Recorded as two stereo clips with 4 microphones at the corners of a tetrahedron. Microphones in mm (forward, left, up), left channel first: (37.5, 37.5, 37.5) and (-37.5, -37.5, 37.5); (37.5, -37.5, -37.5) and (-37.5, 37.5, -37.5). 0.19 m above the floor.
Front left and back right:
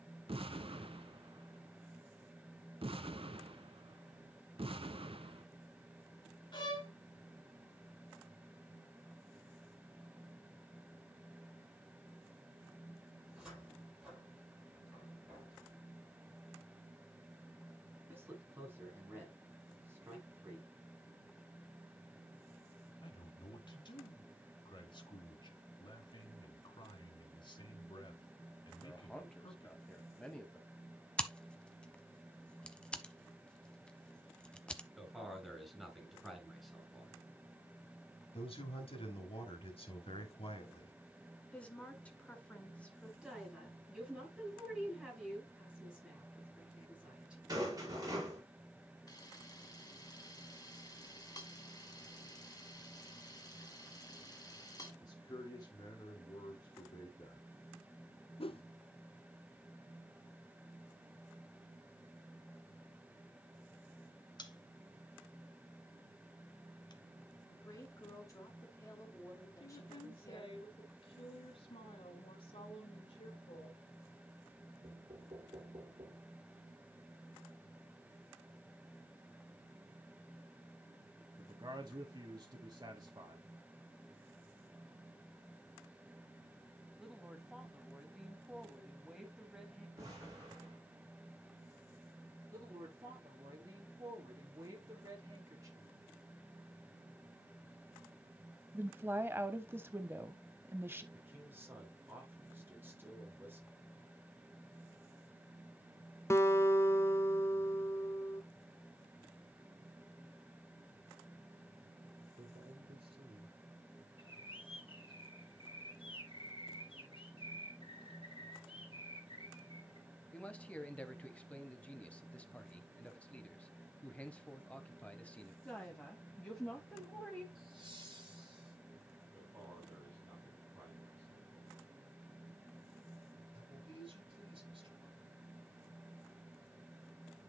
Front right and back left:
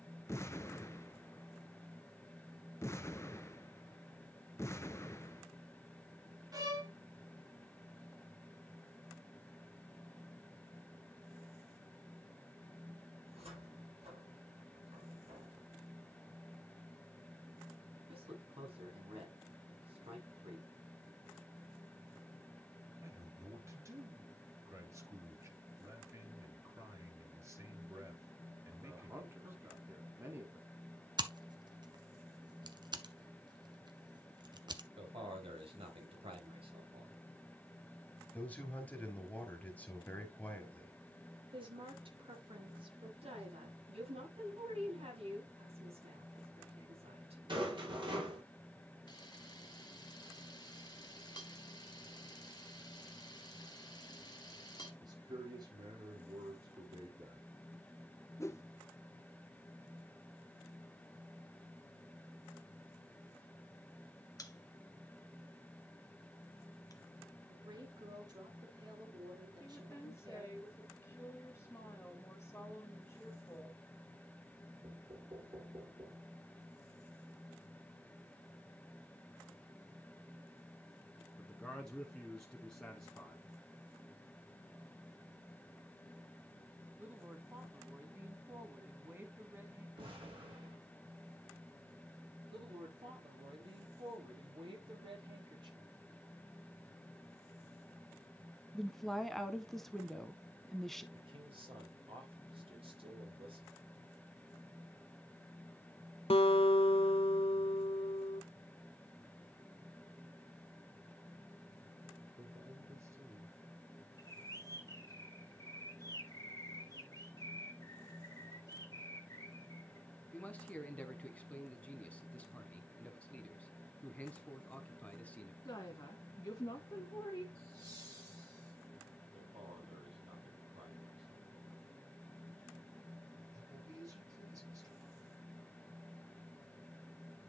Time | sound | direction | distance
0.3 | an explosion | 105° right | 0.6 m
6.5 | a violin | 85° left | 3.5 m
13.2 | a cupboard door | 145° left | 6.5 m
18.1 | a man speaking | 155° left | 7 m
23.0 | a man speaking | 80° left | 2.5 m
28.8 | a man speaking | 115° left | 1.3 m
31.2 | scissors | 120° left | 1.0 m
35.0 | a man speaking | 135° left | 3.5 m
38.3 | a man speaking | 30° left | 3.5 m
41.5 | a woman speaking | 120° left | 3 m
43.2 | a woman speaking | 145° left | 5.5 m
47.5 | a rattle | 170° left | 4.5 m
49.1 | a camera shutter | straight ahead | 3 m
55.0 | a man speaking | 95° left | 3 m
58.4 | a whoosh | 15° left | 0.5 m
64.4 | a pop | 5° left | 1.2 m
67.5 | a woman speaking | 100° left | 2.5 m
69.6 | a woman speaking | 20° left | 3 m
74.8 | knocking | 175° right | 5.5 m
81.4 | a man speaking | 125° right | 1.4 m
87.0 | a woman speaking | 150° left | 1.4 m
90.0 | an explosion | 170° left | 5.5 m
92.5 | a woman speaking | 170° left | 3.5 m
98.7 | a woman speaking | 125° right | 1.0 m
101.1 | a man speaking | 155° left | 3.5 m
106.3 | a guitar | 20° right | 0.6 m
112.4 | a man speaking | 165° right | 5 m
114.2 | a bird | 10° left | 1.7 m
120.3 | a man speaking | 5° right | 1.0 m
125.7 | a woman speaking | 25° right | 1.4 m
127.5 | laughter | 175° right | 5.5 m
129.3 | a man speaking | 155° left | 5.5 m
133.5 | a man speaking | 170° right | 5 m